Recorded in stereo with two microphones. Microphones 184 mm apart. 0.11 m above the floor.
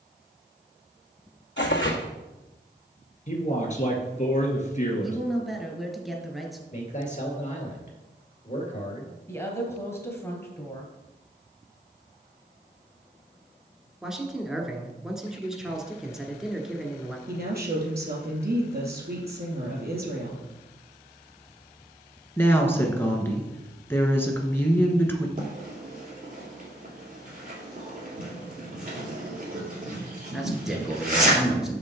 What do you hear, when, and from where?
1.6 s tearing paper: 80° left, 1.5 m
3.3 s a man speaking: 40° left (ahead or behind), 1.5 m
5.0 s a woman speaking: centre (ahead or behind), 1.4 m
6.7 s a man speaking: 40° left (ahead or behind), 1.9 m
9.3 s a woman speaking: 15° left (ahead or behind), 1.5 m
14.0 s a man speaking: 5° right (ahead or behind), 1.2 m
17.3 s a woman speaking: 60° right (ahead or behind), 2.5 m
22.4 s a woman speaking: 10° left (ahead or behind), 1.1 m
25.4 s a bird: 55° right (ahead or behind), 3 m
30.3 s a man speaking: centre (ahead or behind), 1.7 m